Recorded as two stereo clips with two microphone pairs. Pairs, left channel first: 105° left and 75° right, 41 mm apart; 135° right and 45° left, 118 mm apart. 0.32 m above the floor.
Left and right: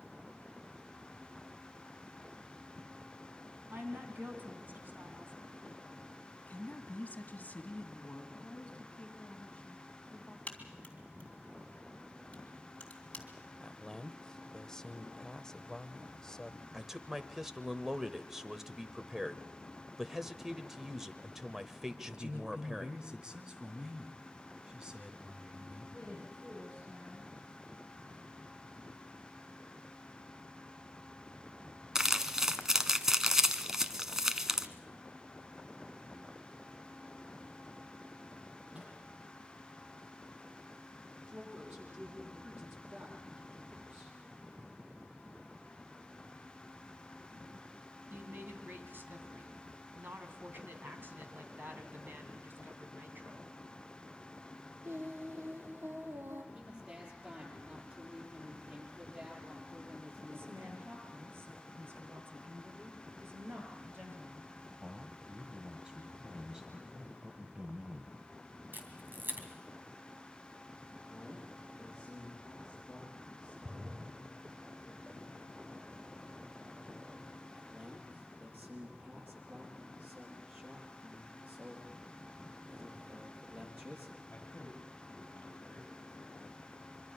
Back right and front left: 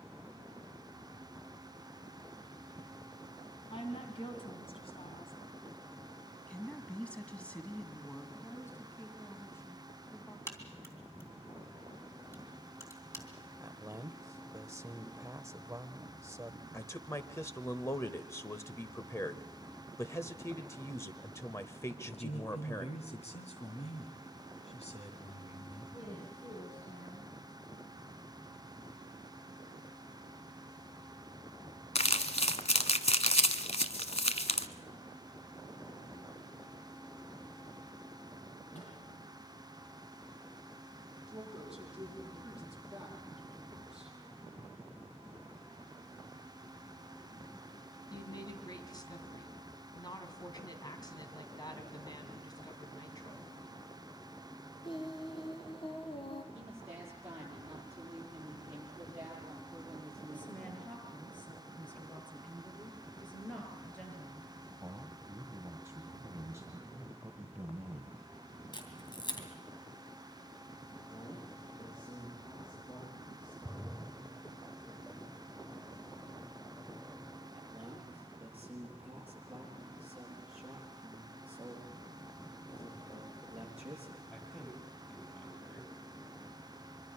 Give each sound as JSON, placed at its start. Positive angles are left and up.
{"t": 3.7, "sound": "a woman speaking", "azimuth_deg": -105, "distance_m": 3.5}
{"t": 6.5, "sound": "a woman speaking", "azimuth_deg": 150, "distance_m": 1.9}
{"t": 8.3, "sound": "a woman speaking", "azimuth_deg": 160, "distance_m": 2.5}
{"t": 10.5, "sound": "a crack", "azimuth_deg": 160, "distance_m": 3.0}
{"t": 13.6, "sound": "a man speaking", "azimuth_deg": 55, "distance_m": 0.9}
{"t": 16.7, "sound": "a man speaking", "azimuth_deg": -135, "distance_m": 0.9}
{"t": 22.1, "sound": "a man speaking", "azimuth_deg": -140, "distance_m": 3.0}
{"t": 25.9, "sound": "a woman speaking", "azimuth_deg": -160, "distance_m": 9.0}
{"t": 31.9, "sound": "crumpling", "azimuth_deg": -150, "distance_m": 0.9}
{"t": 38.7, "sound": "a microwave", "azimuth_deg": -140, "distance_m": 8.0}
{"t": 41.2, "sound": "a woman speaking", "azimuth_deg": -40, "distance_m": 10.0}
{"t": 48.1, "sound": "a woman speaking", "azimuth_deg": -85, "distance_m": 2.5}
{"t": 54.8, "sound": "singing", "azimuth_deg": -90, "distance_m": 2.0}
{"t": 56.5, "sound": "a woman speaking", "azimuth_deg": -20, "distance_m": 7.5}
{"t": 60.3, "sound": "a woman speaking", "azimuth_deg": -55, "distance_m": 6.5}
{"t": 64.8, "sound": "a man speaking", "azimuth_deg": -10, "distance_m": 1.4}
{"t": 68.7, "sound": "a camera shutter", "azimuth_deg": -90, "distance_m": 3.0}
{"t": 70.9, "sound": "a man speaking", "azimuth_deg": 180, "distance_m": 8.0}
{"t": 73.6, "sound": "a splash", "azimuth_deg": -55, "distance_m": 0.9}
{"t": 77.5, "sound": "a man speaking", "azimuth_deg": -30, "distance_m": 7.0}
{"t": 84.3, "sound": "a man speaking", "azimuth_deg": 155, "distance_m": 5.0}